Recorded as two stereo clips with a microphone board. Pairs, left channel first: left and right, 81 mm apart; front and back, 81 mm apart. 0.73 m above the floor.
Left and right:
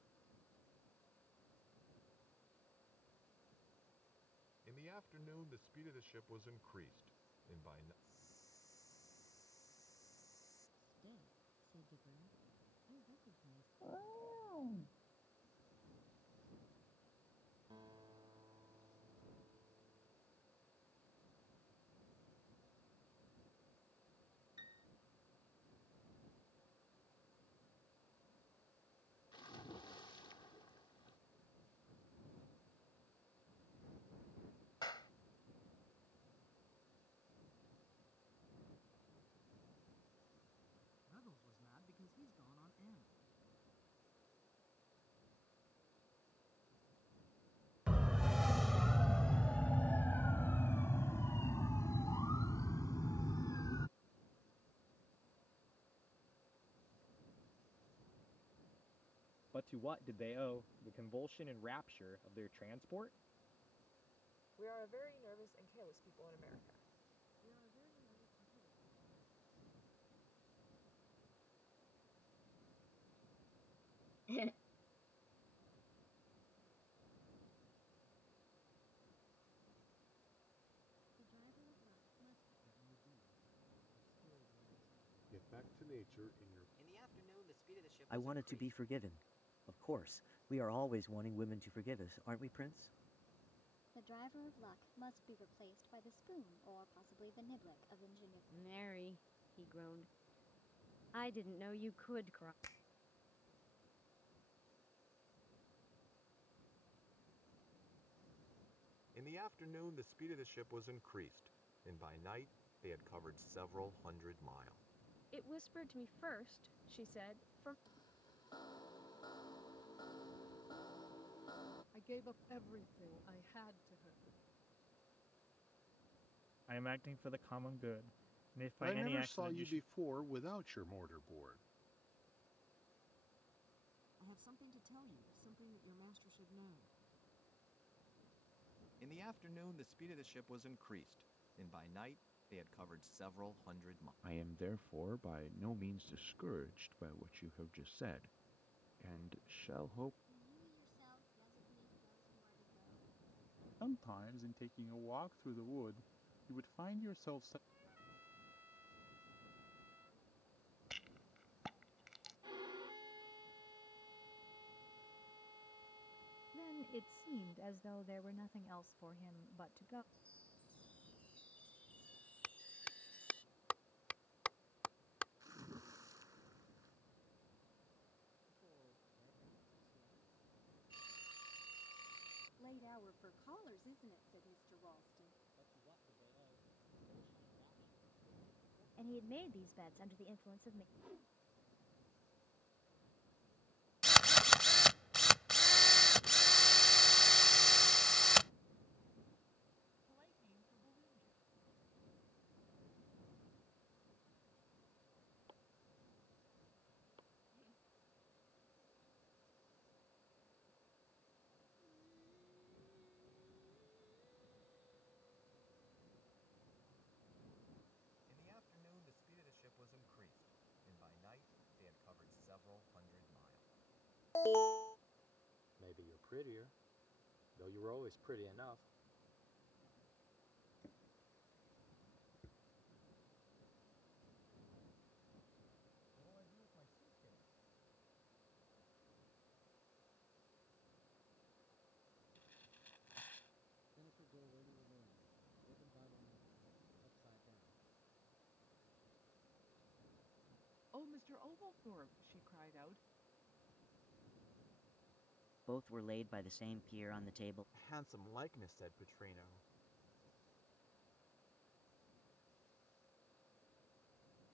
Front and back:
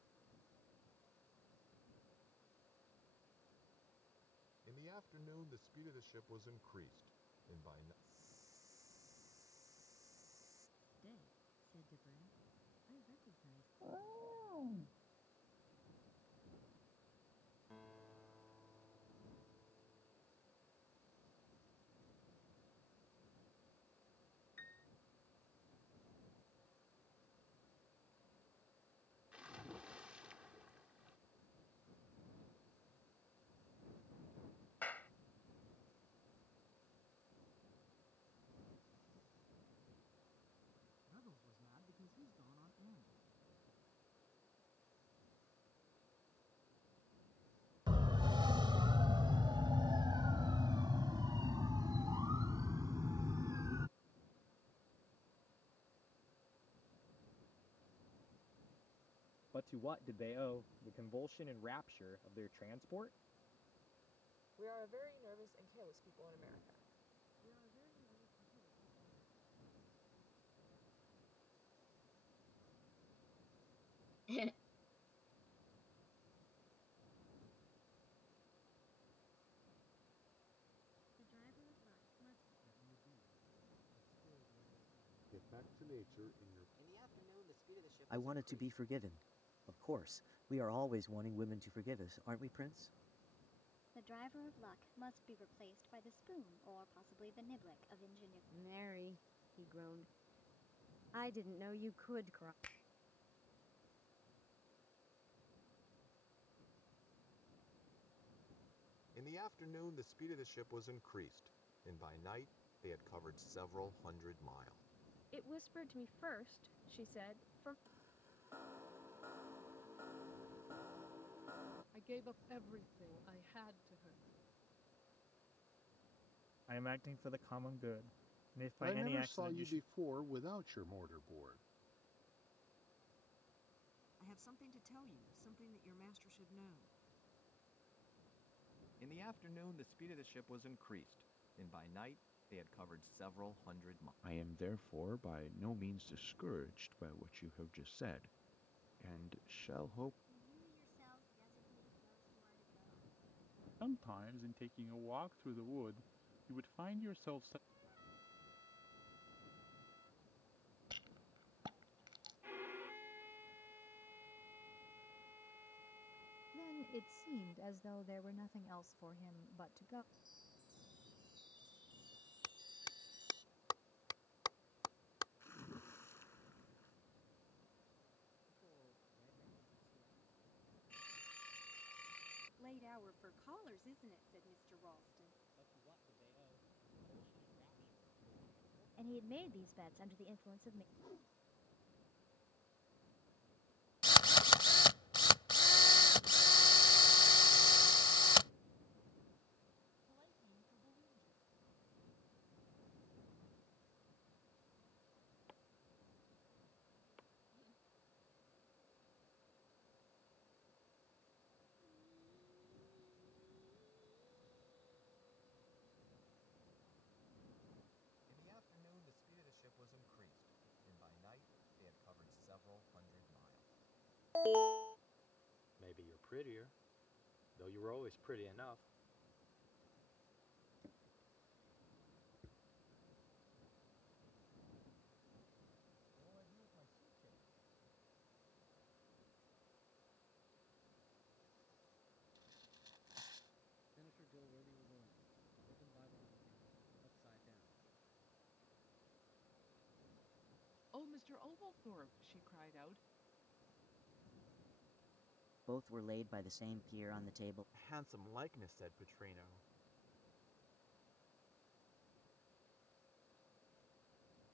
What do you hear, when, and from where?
4.6 s a man speaking: 160° right
8.0 s a hiss: 135° left
10.8 s a woman speaking: 70° right
13.8 s a cat meowing: 145° left
17.7 s a guitar: 90° right
24.6 s a piano: 65° right
29.3 s a splash: 105° left
34.8 s a clap: 70° left
41.1 s a man speaking: straight behind
47.9 s a siren: 165° right; by 53.9 s 130° left
59.5 s a man speaking: 25° left
64.6 s a woman speaking: 140° left
67.4 s a woman speaking: 135° right
74.3 s laughter: 85° left
81.2 s a woman speaking: 75° right
82.6 s a man speaking: 50° right
85.3 s a man speaking: 175° left
86.8 s a man speaking: straight behind
88.1 s a man speaking: 145° left
94.0 s a woman speaking: 75° left
98.5 s a woman speaking: 150° left
102.6 s a finger snap: 70° left
109.1 s a man speaking: 35° right
115.3 s a woman speaking: 35° left
117.8 s a chime: 120° left
121.9 s a woman speaking: 125° left
126.7 s a man speaking: 150° right
128.8 s a man speaking: 175° left
134.2 s a woman speaking: 85° right
139.0 s a man speaking: 20° right
144.2 s a man speaking: 55° right
150.3 s a woman speaking: 120° right
153.8 s a man speaking: 120° left
157.7 s a trumpet: 150° right
160.9 s a rattle: 175° right
162.4 s a violin: 115° right
166.5 s a woman speaking: 35° left
170.1 s a chime: 165° left
172.4 s a clap: 20° left
175.4 s a splash: 50° right
178.5 s a man speaking: 55° right
180.9 s a phone ringing: 75° left
182.6 s a woman speaking: 100° left
185.6 s a man speaking: 110° right
189.0 s a woman speaking: 130° left
190.9 s a whoosh: 20° right
194.0 s a drill: 5° left
200.1 s a woman speaking: 160° right
205.5 s chopping: 95° right
207.5 s laughter: 155° right
211.8 s singing: 165° right
218.3 s a man speaking: 145° right
224.3 s an alarm: 125° left
225.8 s a man speaking: 70° right
230.8 s a drawer: 140° left
236.2 s a man speaking: 140° left
242.3 s tearing paper: 155° left
244.0 s a man speaking: 90° right
250.9 s a woman speaking: 100° right
255.7 s a man speaking: 160° left
257.7 s a woman speaking: 130° left